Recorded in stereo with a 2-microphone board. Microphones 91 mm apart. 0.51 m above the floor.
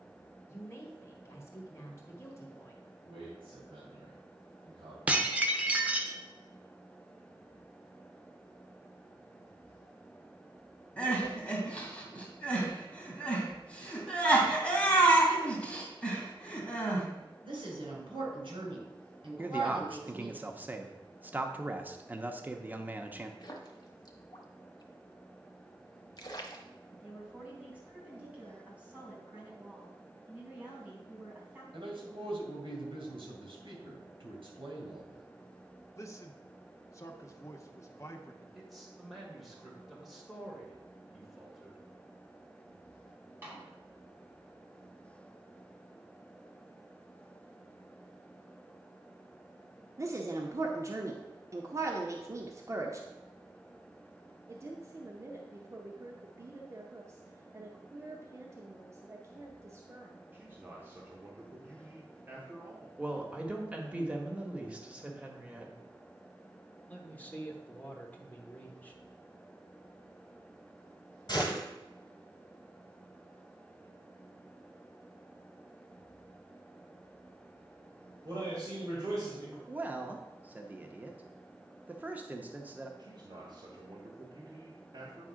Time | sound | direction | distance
0.5 | a woman speaking | 30° left (ahead or behind) | 1.8 m
3.0 | a man speaking | 70° right (ahead or behind) | 2.5 m
5.1 | dishes clattering | 15° right (ahead or behind) | 0.8 m
11.0 | crying | 15° left (ahead or behind) | 2.5 m
17.4 | a woman speaking | 65° right (ahead or behind) | 3 m
19.4 | a man speaking | 20° right (ahead or behind) | 0.7 m
23.4 | a splash | 45° left (ahead or behind) | 1.0 m
26.9 | a woman speaking | 15° right (ahead or behind) | 3.5 m
31.7 | a man speaking | 65° right (ahead or behind) | 2.5 m
36.0 | a man speaking | 35° left (ahead or behind) | 0.9 m
38.5 | a man speaking | centre (ahead or behind) | 2 m
43.4 | a snare drum | 20° right (ahead or behind) | 3 m
50.0 | a woman speaking | 35° right (ahead or behind) | 0.8 m
54.5 | a woman speaking | 30° right (ahead or behind) | 0.8 m
60.3 | a man speaking | 20° right (ahead or behind) | 1.0 m
63.0 | a woman speaking | 15° right (ahead or behind) | 1.3 m
66.9 | a man speaking | 15° left (ahead or behind) | 1.1 m
71.3 | a gunshot | 45° left (ahead or behind) | 2.5 m
78.2 | a man speaking | 40° right (ahead or behind) | 2.0 m
79.7 | a man speaking | 20° right (ahead or behind) | 0.7 m
83.0 | a man speaking | 55° right (ahead or behind) | 1.1 m